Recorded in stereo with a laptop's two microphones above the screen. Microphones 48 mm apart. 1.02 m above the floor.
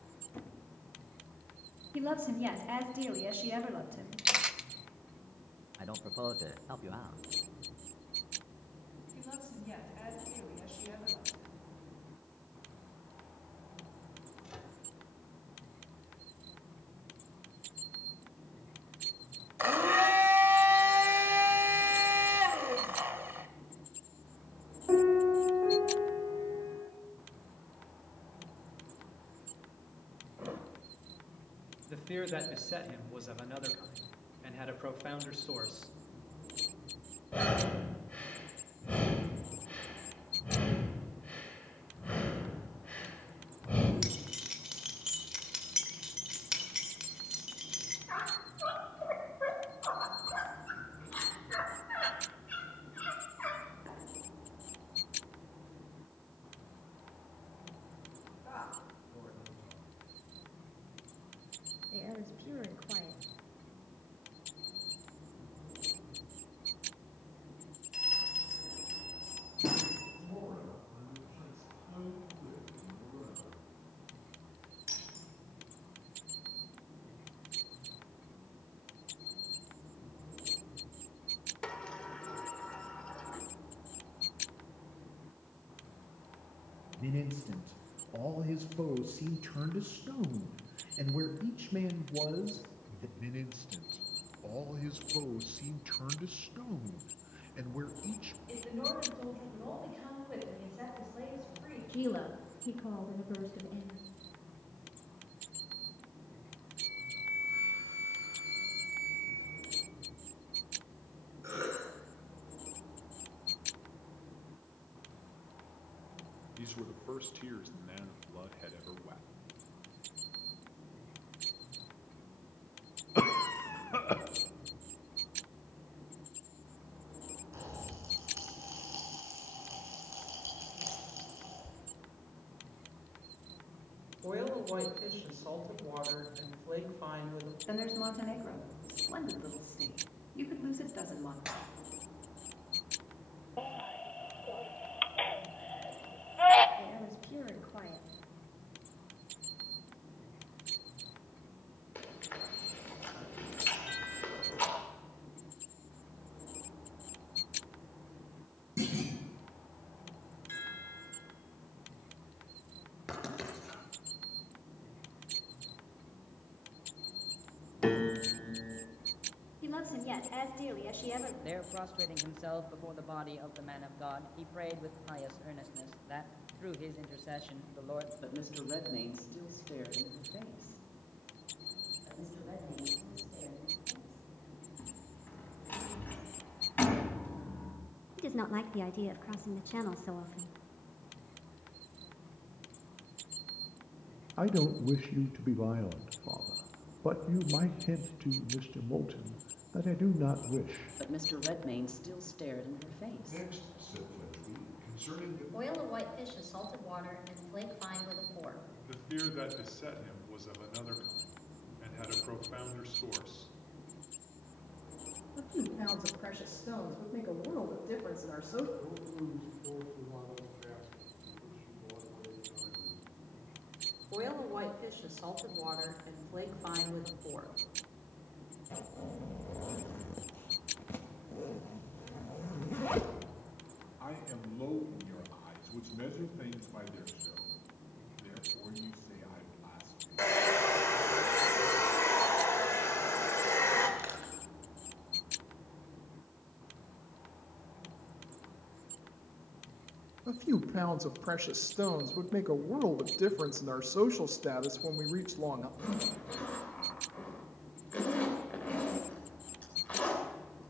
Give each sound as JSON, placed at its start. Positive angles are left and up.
{"t": 0.3, "sound": "a squeak", "side_deg": 45, "distance_m": 1.1}
{"t": 1.9, "sound": "a woman speaking", "side_deg": -45, "distance_m": 2.0}
{"t": 4.2, "sound": "a camera shutter", "side_deg": -15, "distance_m": 0.8}
{"t": 5.8, "sound": "a man speaking", "side_deg": -50, "distance_m": 0.5}
{"t": 9.1, "sound": "a woman speaking", "side_deg": 20, "distance_m": 7.5}
{"t": 14.4, "sound": "a microwave", "side_deg": -15, "distance_m": 2.0}
{"t": 19.6, "sound": "a blender", "side_deg": -55, "distance_m": 1.2}
{"t": 24.9, "sound": "a piano", "side_deg": -85, "distance_m": 9.0}
{"t": 30.4, "sound": "a thud", "side_deg": -50, "distance_m": 2.0}
{"t": 31.9, "sound": "a man speaking", "side_deg": -15, "distance_m": 1.5}
{"t": 37.3, "sound": "breathing", "side_deg": 30, "distance_m": 2.0}
{"t": 44.0, "sound": "keys jangling", "side_deg": -15, "distance_m": 3.0}
{"t": 48.1, "sound": "a squeak", "side_deg": 35, "distance_m": 2.5}
{"t": 53.9, "sound": "tapping", "side_deg": -65, "distance_m": 6.5}
{"t": 58.5, "sound": "a man speaking", "side_deg": 45, "distance_m": 6.0}
{"t": 61.9, "sound": "a woman speaking", "side_deg": -55, "distance_m": 1.4}
{"t": 67.9, "sound": "a bell", "side_deg": -15, "distance_m": 9.0}
{"t": 70.2, "sound": "a man speaking", "side_deg": -85, "distance_m": 9.0}
{"t": 74.9, "sound": "breaking glass", "side_deg": -80, "distance_m": 6.5}
{"t": 81.6, "sound": "a sliding door", "side_deg": 20, "distance_m": 1.2}
{"t": 87.0, "sound": "a man speaking", "side_deg": -45, "distance_m": 1.1}
{"t": 93.2, "sound": "a man speaking", "side_deg": -25, "distance_m": 0.7}
{"t": 98.5, "sound": "a woman speaking", "side_deg": -15, "distance_m": 6.0}
{"t": 101.9, "sound": "a woman speaking", "side_deg": 60, "distance_m": 1.6}
{"t": 106.8, "sound": "a flute", "side_deg": -85, "distance_m": 3.0}
{"t": 111.4, "sound": "a cough", "side_deg": -80, "distance_m": 10.0}
{"t": 116.6, "sound": "a man speaking", "side_deg": -35, "distance_m": 1.1}
{"t": 123.2, "sound": "a cough", "side_deg": 65, "distance_m": 0.6}
{"t": 127.5, "sound": "a pop", "side_deg": -85, "distance_m": 5.5}
{"t": 134.2, "sound": "a woman speaking", "side_deg": -90, "distance_m": 3.0}
{"t": 137.7, "sound": "a woman speaking", "side_deg": 40, "distance_m": 2.0}
{"t": 141.4, "sound": "a pop", "side_deg": -20, "distance_m": 5.0}
{"t": 143.6, "sound": "a baby crying", "side_deg": 25, "distance_m": 0.5}
{"t": 146.8, "sound": "a woman speaking", "side_deg": 65, "distance_m": 2.0}
{"t": 151.9, "sound": "chewing", "side_deg": 45, "distance_m": 3.0}
{"t": 153.9, "sound": "a chime", "side_deg": -25, "distance_m": 5.0}
{"t": 158.8, "sound": "a clunk", "side_deg": -85, "distance_m": 9.5}
{"t": 160.5, "sound": "a chime", "side_deg": 50, "distance_m": 6.0}
{"t": 163.1, "sound": "writing", "side_deg": -5, "distance_m": 4.0}
{"t": 167.8, "sound": "a piano", "side_deg": 20, "distance_m": 2.0}
{"t": 169.6, "sound": "a woman speaking", "side_deg": 40, "distance_m": 2.5}
{"t": 171.4, "sound": "a man speaking", "side_deg": -15, "distance_m": 0.8}
{"t": 178.2, "sound": "a woman speaking", "side_deg": 45, "distance_m": 2.5}
{"t": 182.1, "sound": "a woman speaking", "side_deg": -85, "distance_m": 6.5}
{"t": 184.8, "sound": "a door slam", "side_deg": 40, "distance_m": 4.5}
{"t": 188.2, "sound": "a woman speaking", "side_deg": 45, "distance_m": 0.9}
{"t": 194.4, "sound": "a man speaking", "side_deg": -25, "distance_m": 0.9}
{"t": 201.0, "sound": "a woman speaking", "side_deg": 20, "distance_m": 2.0}
{"t": 203.3, "sound": "a man speaking", "side_deg": -35, "distance_m": 9.5}
{"t": 205.5, "sound": "a woman speaking", "side_deg": 10, "distance_m": 5.0}
{"t": 208.8, "sound": "a man speaking", "side_deg": 10, "distance_m": 2.0}
{"t": 215.4, "sound": "a woman speaking", "side_deg": 55, "distance_m": 1.9}
{"t": 218.8, "sound": "a man speaking", "side_deg": -30, "distance_m": 3.5}
{"t": 224.1, "sound": "a woman speaking", "side_deg": -85, "distance_m": 2.5}
{"t": 228.7, "sound": "a zipper", "side_deg": 50, "distance_m": 1.6}
{"t": 234.0, "sound": "a man speaking", "side_deg": 55, "distance_m": 2.0}
{"t": 240.2, "sound": "a hair dryer", "side_deg": 75, "distance_m": 2.5}
{"t": 244.0, "sound": "crushing", "side_deg": -60, "distance_m": 2.5}
{"t": 250.3, "sound": "a woman speaking", "side_deg": -75, "distance_m": 0.9}
{"t": 255.8, "sound": "a zipper", "side_deg": 30, "distance_m": 3.5}